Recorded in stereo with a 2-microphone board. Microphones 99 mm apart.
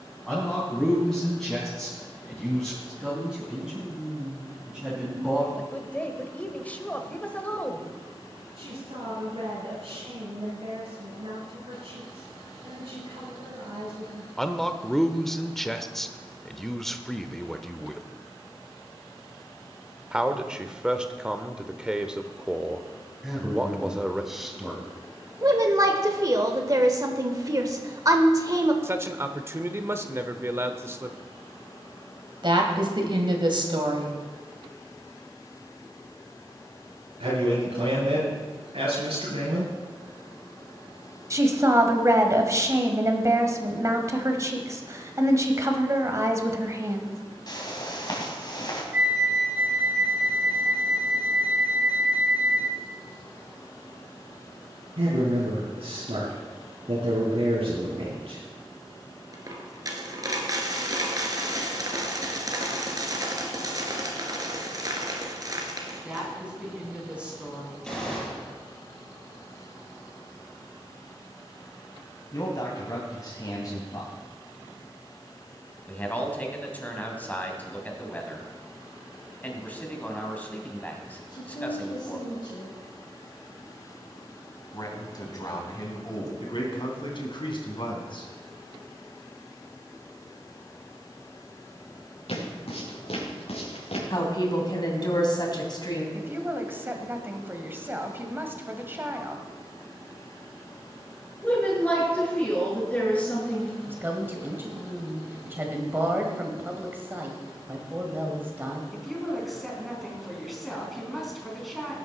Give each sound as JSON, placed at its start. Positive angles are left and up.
{"t": 0.3, "sound": "a man speaking", "side_deg": 5, "distance_m": 4.0}
{"t": 2.8, "sound": "a woman speaking", "side_deg": -10, "distance_m": 4.0}
{"t": 5.6, "sound": "a woman speaking", "side_deg": 15, "distance_m": 1.4}
{"t": 8.6, "sound": "a woman speaking", "side_deg": -70, "distance_m": 7.0}
{"t": 14.4, "sound": "a man speaking", "side_deg": 5, "distance_m": 0.8}
{"t": 20.1, "sound": "a man speaking", "side_deg": -10, "distance_m": 0.9}
{"t": 23.2, "sound": "a man speaking", "side_deg": -5, "distance_m": 3.0}
{"t": 25.4, "sound": "a woman speaking", "side_deg": -35, "distance_m": 1.3}
{"t": 28.8, "sound": "a man speaking", "side_deg": -25, "distance_m": 0.9}
{"t": 32.4, "sound": "a woman speaking", "side_deg": -50, "distance_m": 2.0}
{"t": 37.2, "sound": "a man speaking", "side_deg": -75, "distance_m": 6.0}
{"t": 41.3, "sound": "a woman speaking", "side_deg": -30, "distance_m": 1.7}
{"t": 47.5, "sound": "a whoosh", "side_deg": 45, "distance_m": 2.5}
{"t": 48.9, "sound": "a flute", "side_deg": -15, "distance_m": 1.1}
{"t": 55.0, "sound": "a man speaking", "side_deg": -75, "distance_m": 3.5}
{"t": 59.3, "sound": "a dropped coin", "side_deg": -40, "distance_m": 2.0}
{"t": 66.0, "sound": "a woman speaking", "side_deg": -15, "distance_m": 4.0}
{"t": 67.8, "sound": "a gunshot", "side_deg": 5, "distance_m": 7.0}
{"t": 72.3, "sound": "a man speaking", "side_deg": 40, "distance_m": 2.0}
{"t": 75.9, "sound": "a man speaking", "side_deg": 15, "distance_m": 2.5}
{"t": 81.3, "sound": "a woman speaking", "side_deg": 40, "distance_m": 2.5}
{"t": 84.7, "sound": "a man speaking", "side_deg": 40, "distance_m": 3.0}
{"t": 86.4, "sound": "a man speaking", "side_deg": 55, "distance_m": 3.0}
{"t": 92.3, "sound": "footsteps", "side_deg": 75, "distance_m": 5.0}
{"t": 94.1, "sound": "a woman speaking", "side_deg": 45, "distance_m": 3.0}
{"t": 96.1, "sound": "a woman speaking", "side_deg": -20, "distance_m": 1.8}
{"t": 101.4, "sound": "a woman speaking", "side_deg": 15, "distance_m": 5.5}
{"t": 103.9, "sound": "a woman speaking", "side_deg": -20, "distance_m": 1.7}
{"t": 108.9, "sound": "a woman speaking", "side_deg": 0, "distance_m": 3.5}